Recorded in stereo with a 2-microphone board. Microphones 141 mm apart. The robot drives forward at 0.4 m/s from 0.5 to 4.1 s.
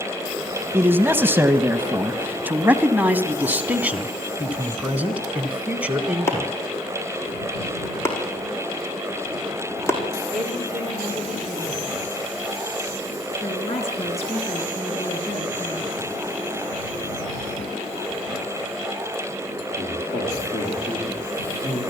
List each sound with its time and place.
0.7 s a man speaking: 15° right (ahead or behind), 1.1 m; by 6.5 s 10° right (ahead or behind), 1.5 m
6.3 s chopping: 20° left (ahead or behind), 4 m
10.3 s a woman speaking: 5° right (ahead or behind), 5 m
13.4 s a woman speaking: 45° left (ahead or behind), 3.5 m
19.8 s a man speaking: 35° left (ahead or behind), 8 m